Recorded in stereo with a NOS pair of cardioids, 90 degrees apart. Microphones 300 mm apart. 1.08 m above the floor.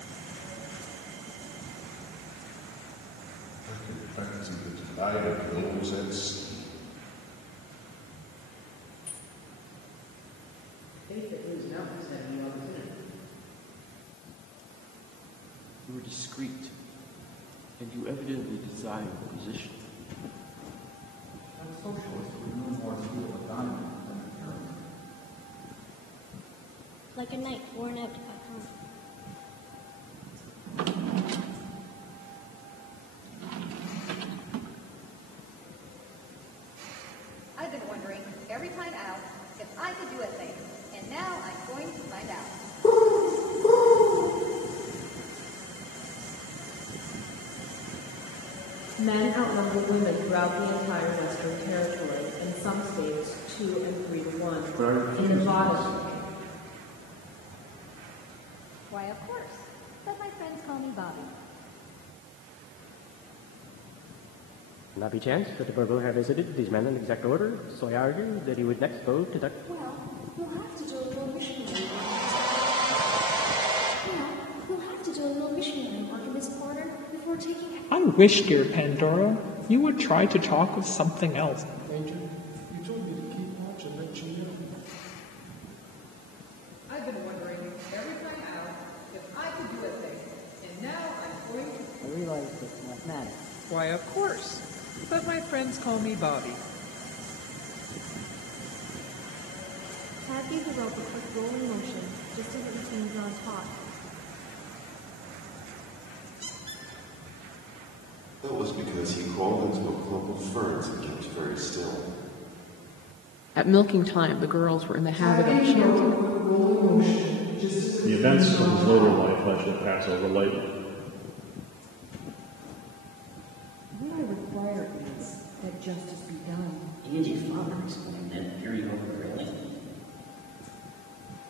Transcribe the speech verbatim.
Back to the delay of the Losers. I think it was not having the opportunity. You were discreet, and you evidently desired position. A socialist would no more feel a diamond than a pyramid. Like a knight worn out by hunger. I've been wondering every time out if I could do a thing, and now I'm going to find out. Men outnumber women throughout the entire Western Territory, in some states two and three to one. In Nevada. Why, of course. But my friends call me Bobby. Will not be chance that the Burglar had visited these men in exact order, so I argued that he would next go to the... Well, we'll have to do a little missionary work. Well, we'll have to do a little missionary work in this corner before taking... I wish, dear Pandora, you would try to talk of something else. Ranger, you told me to keep watch and let you know. I've been wondering every time out if I could do a thing, and now I'm going to... I realize it's mathematics. Why, of course. But my friends call me Bobby. Tad gave the rope a quick rolling motion, just as it retained on top. That was because he crawled into a clump of ferns and kept very still. At milking time, the girls were in the habit of chanting. The events of his later life I should pass over lightly. What I require is that justice be done. Angie Fox, and then Fury over grilling.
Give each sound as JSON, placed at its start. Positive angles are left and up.
{"t": 3.7, "sound": "a man speaking", "azimuth_deg": 20, "distance_m": 5.5}
{"t": 9.1, "sound": "keys jangling", "azimuth_deg": 25, "distance_m": 1.9}
{"t": 10.9, "sound": "a man speaking", "azimuth_deg": 55, "distance_m": 2.0}
{"t": 15.9, "sound": "a man speaking", "azimuth_deg": -5, "distance_m": 1.8}
{"t": 21.6, "sound": "a man speaking", "azimuth_deg": 15, "distance_m": 5.0}
{"t": 27.2, "sound": "a woman speaking", "azimuth_deg": 20, "distance_m": 1.3}
{"t": 30.7, "sound": "a drawer", "azimuth_deg": -60, "distance_m": 0.7}
{"t": 37.6, "sound": "a woman speaking", "azimuth_deg": -5, "distance_m": 3.0}
{"t": 42.8, "sound": "a bird", "azimuth_deg": 20, "distance_m": 2.5}
{"t": 49.0, "sound": "a woman speaking", "azimuth_deg": 55, "distance_m": 1.3}
{"t": 54.8, "sound": "a man speaking", "azimuth_deg": -55, "distance_m": 1.7}
{"t": 58.9, "sound": "a woman speaking", "azimuth_deg": 65, "distance_m": 0.8}
{"t": 65.0, "sound": "a man speaking", "azimuth_deg": 60, "distance_m": 0.5}
{"t": 69.7, "sound": "a woman speaking", "azimuth_deg": -10, "distance_m": 3.5}
{"t": 71.7, "sound": "a hair dryer", "azimuth_deg": -15, "distance_m": 3.0}
{"t": 74.0, "sound": "a woman speaking", "azimuth_deg": 30, "distance_m": 3.0}
{"t": 77.9, "sound": "a woman speaking", "azimuth_deg": 25, "distance_m": 0.8}
{"t": 81.8, "sound": "a man speaking", "azimuth_deg": -60, "distance_m": 3.5}
{"t": 86.9, "sound": "a woman speaking", "azimuth_deg": 40, "distance_m": 2.0}
{"t": 92.0, "sound": "a man speaking", "azimuth_deg": 10, "distance_m": 0.8}
{"t": 93.7, "sound": "a woman speaking", "azimuth_deg": 40, "distance_m": 0.6}
{"t": 100.2, "sound": "a woman speaking", "azimuth_deg": -55, "distance_m": 0.8}
{"t": 106.4, "sound": "a squeak", "azimuth_deg": -20, "distance_m": 2.0}
{"t": 108.4, "sound": "a man speaking", "azimuth_deg": -20, "distance_m": 3.5}
{"t": 113.6, "sound": "a woman speaking", "azimuth_deg": 45, "distance_m": 0.7}
{"t": 115.2, "sound": "a woman speaking", "azimuth_deg": 70, "distance_m": 4.5}
{"t": 118.0, "sound": "a man speaking", "azimuth_deg": -30, "distance_m": 1.2}
{"t": 123.9, "sound": "a woman speaking", "azimuth_deg": -40, "distance_m": 1.3}
{"t": 127.0, "sound": "a man speaking", "azimuth_deg": -40, "distance_m": 3.5}